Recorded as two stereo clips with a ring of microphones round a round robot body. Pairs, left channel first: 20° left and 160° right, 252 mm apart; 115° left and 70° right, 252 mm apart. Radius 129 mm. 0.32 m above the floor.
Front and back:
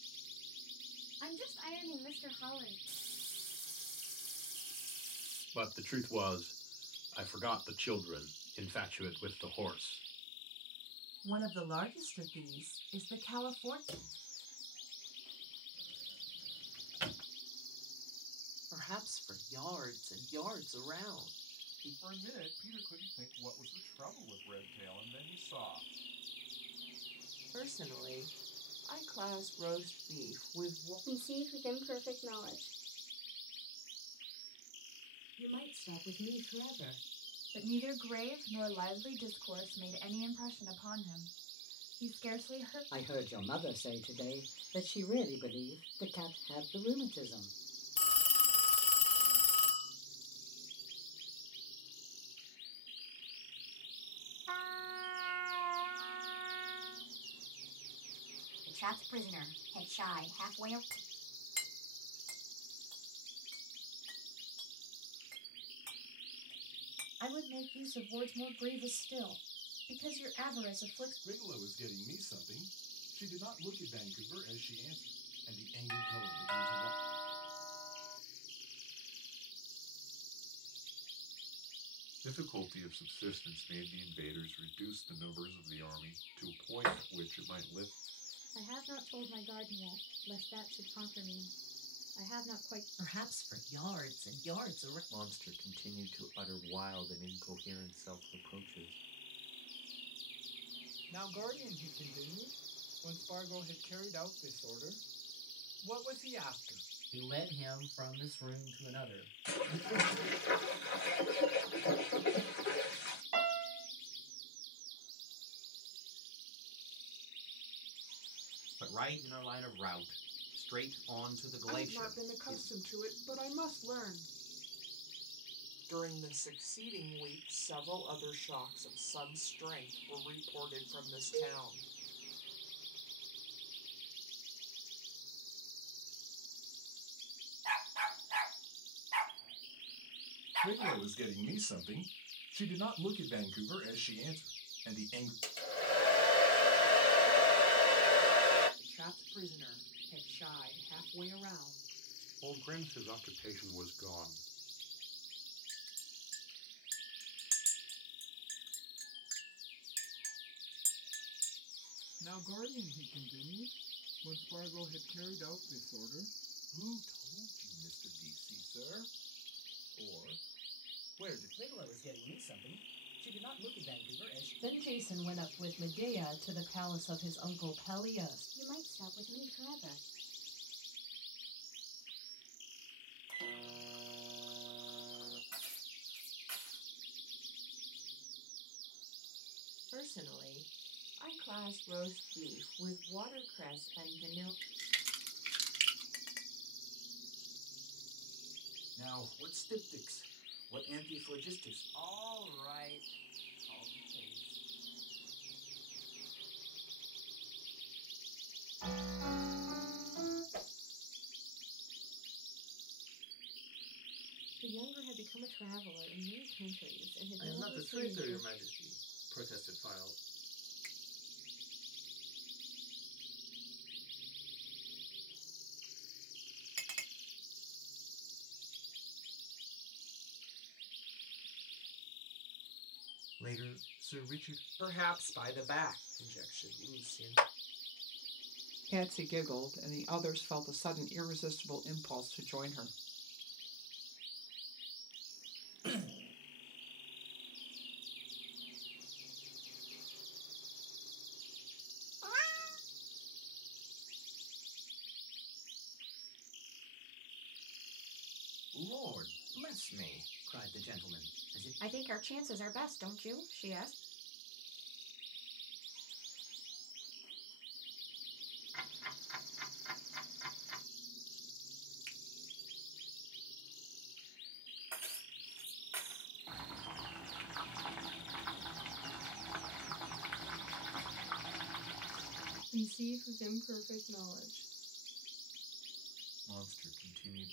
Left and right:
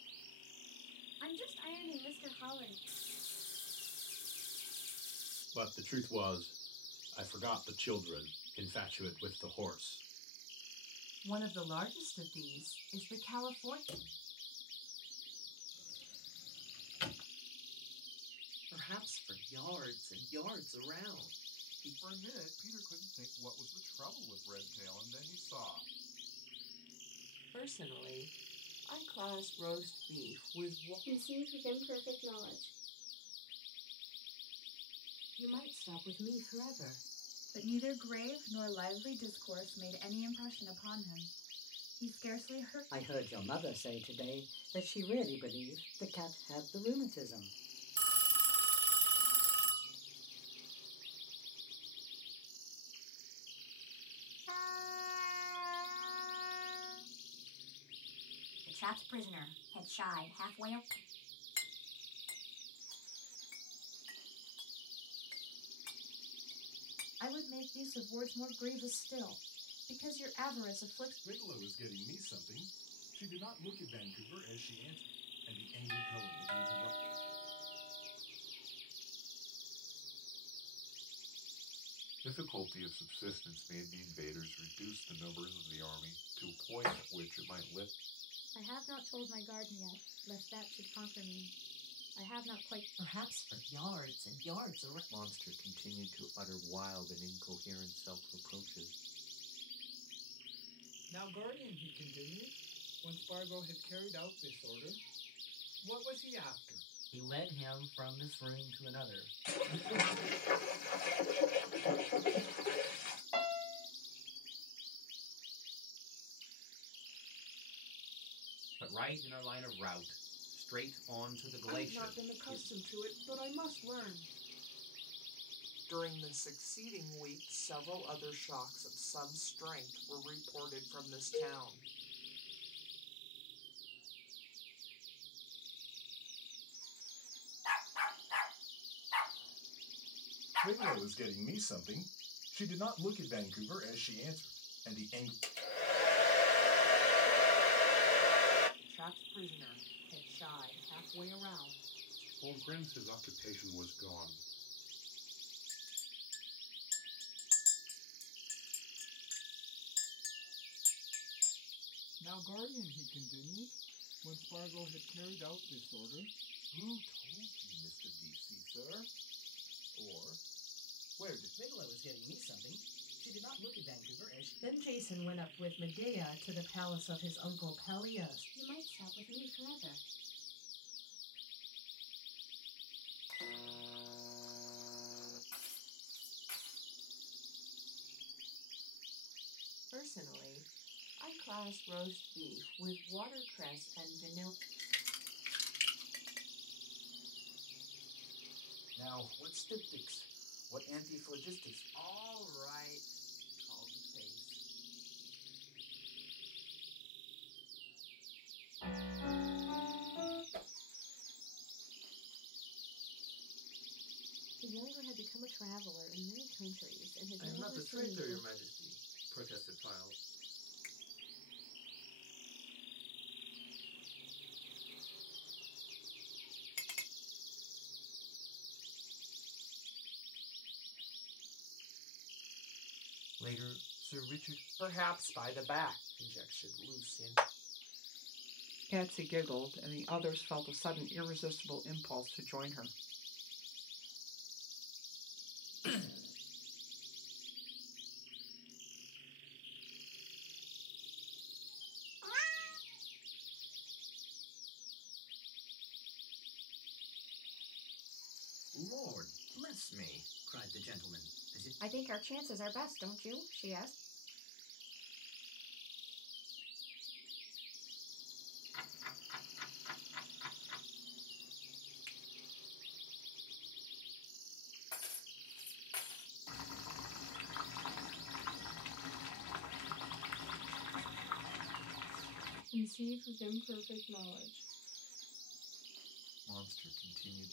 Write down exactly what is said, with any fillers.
I'm just ironing Mister Holland. But the truth was, I forgot the children, infatuate with the horse. One of the largest of these is the Californian. Perhaps for yards and yards around. For a minute, Peter couldn't think what was the trouble with Redtail, and then he saw. Personally, I class roast beef with conceived with imperfect knowledge. You might stop with me forever. But neither grave nor lively discourse made any impression upon him. He scarcely heard. I heard your mother say today that she really believed the cat had the rheumatism. The trapped prisoner, head shy, halfway up. I would make use of words more grievous still, because your avarice afflicts... Bigelow is getting me something. She did not look at Vancouver as she answered, and the angry color began to run. Difficulty of subsistence made the invaders reduce the numbers of the army to a point at which it might lift. I have not told my garden yet, lest that should conquer me. I have not quite... Perhaps for yards and yards around... The monster continued to utter wild and incoherent self-reproaches. Now, Guardian, he continued, when Spargo had carried out this order, what was he after? He led him from this room to another. But right in our line of route, straight on to the glacier. I've not been accustomed to it, but I must learn. During the succeeding week, several other shocks of some strength were reported from this town. Bigelow is getting me something. She did not look at Vancouver as she answered, and the angry... The trapped prisoner had shied halfway around. Old Grims's occupation was gone. Now, Guardian, he continued, when Spargo had carried out this order. Who told you, Mister Deasy, sir? Or, where did... Bigelow was getting me something. She did not look at Vancouver as she... Then Jason went up with Medea to the palace of his uncle Peleus. You might stop with me forever. Personally, I class roast beef with watercress and vanilla. Now, what styptics? What antiphlogistics? All right. Call the case. The younger had become a traveler in many countries and had... I am not a traitor, Your Majesty, protested Files. Later, Sir Richard... Perhaps by the back, conjectured Lucian. Patsy giggled, and the others felt a sudden irresistible impulse to join her. Lord, bless me, cried the gentleman. Is it... I think our chances are best, don't you? She asked. Conceived with imperfect knowledge. Monster continued.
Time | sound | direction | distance
1.2 | a woman speaking | 160° left | 1.5 m
2.9 | a running tap | 140° left | 1.5 m
5.5 | a man speaking | 85° right | 1.0 m
11.2 | a woman speaking | 175° right | 2 m
13.9 | a drawer | 125° left | 1.2 m
18.7 | a woman speaking | 90° right | 1.1 m
22.0 | a man speaking | 155° left | 2 m
27.5 | a woman speaking | 145° left | 1.0 m
31.1 | a woman speaking | 65° right | 1.0 m
35.4 | a woman speaking | 5° right | 1.5 m
37.5 | a woman speaking | 145° left | 2 m
42.9 | a man speaking | 60° left | 0.9 m
48.0 | a phone ringing | 35° right | 0.8 m
54.5 | a trumpet | 175° left | 0.6 m
58.7 | a woman speaking | 140° left | 1.9 m
60.9 | a clink | 145° left | 1.8 m
67.2 | a woman speaking | 150° left | 1.9 m
71.2 | a man speaking | 155° left | 1.9 m
75.9 | a doorbell | 50° right | 1.5 m
82.2 | a man speaking | 165° right | 1.2 m
86.8 | a door slam | 125° right | 0.9 m
88.5 | a woman speaking | 145° right | 0.9 m
93.0 | a woman speaking | 10° right | 1.3 m
95.1 | a man speaking | 110° right | 0.9 m
101.1 | a man speaking | 105° right | 1.2 m
107.1 | a man speaking | 155° left | 1.7 m
109.5 | dishes clattering | 65° left | 0.9 m
113.3 | a piano | 170° right | 1.6 m
118.8 | a man speaking | 105° right | 1.7 m
121.7 | a woman speaking | 105° right | 1.0 m
125.9 | a woman speaking | 160° right | 1.5 m
131.3 | a cowbell | 165° left | 2.0 m
137.7 | a dog barking | 140° left | 1.4 m
140.6 | a man speaking | 155° right | 1.7 m
145.4 | a hair dryer | 75° left | 1.3 m
148.8 | a woman speaking | straight behind | 1.7 m
152.4 | a man speaking | 115° left | 1.1 m
155.7 | a clink | 175° left | 1.0 m
162.2 | a man speaking | 160° right | 1.6 m
166.7 | a man speaking | 170° left | 1.1 m
171.6 | a man speaking | 95° left | 1.3 m
174.6 | a woman speaking | 140° left | 1.5 m
178.6 | a woman speaking | 155° left | 1.8 m
183.3 | a microwave | 165° left | 0.7 m
185.5 | keys jangling | 175° right | 2 m
189.9 | a woman speaking | 125° right | 1.1 m
194.6 | a crack | 170° right | 1.3 m
196.1 | a clink | 5° left | 0.7 m
199.0 | a man speaking | straight behind | 2.0 m
201.9 | a woman speaking | 150° left | 1.8 m
208.8 | a piano | straight behind | 1.3 m
210.5 | a whoosh | 110° right | 0.9 m
214.6 | a woman speaking | 125° right | 0.9 m
217.4 | a man speaking | 115° right | 1.7 m
220.8 | a finger snap | 125° left | 1.6 m
226.8 | a clink | 175° left | 1.4 m
233.4 | a man speaking | 30° left | 1.4 m
234.8 | a woman speaking | 35° left | 1.1 m
237.4 | a clap | 15° left | 0.8 m
238.9 | a woman speaking | 145° right | 0.8 m
245.8 | throat clearing | 135° left | 0.5 m
252.2 | a cat meowing | 85° right | 0.8 m
258.7 | a man speaking | 135° left | 1.4 m
261.8 | a woman speaking | 140° right | 1.0 m
268.7 | ticking | 115° left | 1.1 m
272.1 | a finger snap | 145° right | 1.4 m
274.9 | keys jangling | 145° left | 0.6 m
276.5 | boiling | 115° left | 0.8 m
282.7 | a woman speaking | 165° left | 1.2 m
286.5 | a man speaking | 150° right | 1.7 m